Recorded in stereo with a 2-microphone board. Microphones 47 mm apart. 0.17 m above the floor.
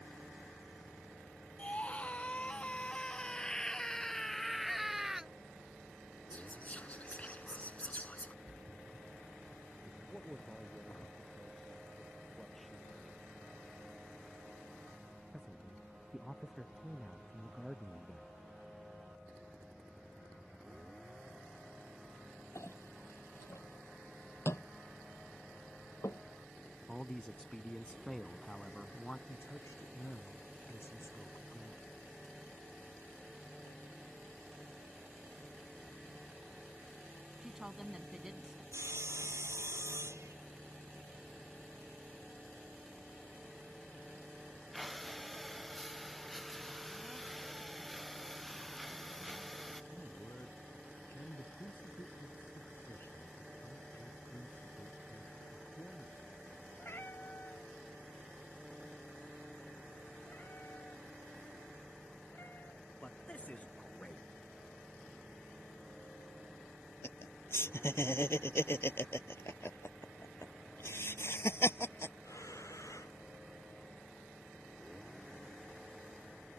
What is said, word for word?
What would I really have to say what she did? Presently, the officer came out from the garden again. All these expedients failed, however. Wanton touched no Casey spoke good. You told them that they didn't stay. But this is great.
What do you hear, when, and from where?
1.6 s a scream: 30° left (ahead or behind); by 5.3 s 10° right (ahead or behind)
6.3 s whispering: 30° left (ahead or behind)
8.4 s a splash: 35° left (ahead or behind)
10.1 s a man speaking: 5° left (ahead or behind)
15.3 s a man speaking: 5° right (ahead or behind)
22.6 s a clink: 65° left (ahead or behind)
26.9 s a man speaking: 20° left (ahead or behind)
29.3 s a man speaking: 65° left (ahead or behind)
37.4 s a woman speaking: 15° right (ahead or behind)
38.7 s sawing: 75° right (ahead or behind)
44.7 s breathing: 10° left (ahead or behind)
49.9 s a man speaking: 50° left (ahead or behind)
56.8 s a cat meowing: 50° left (ahead or behind)
63.0 s a man speaking: 25° left (ahead or behind)
67.0 s laughter: 55° left (ahead or behind)
72.2 s breathing: 90° left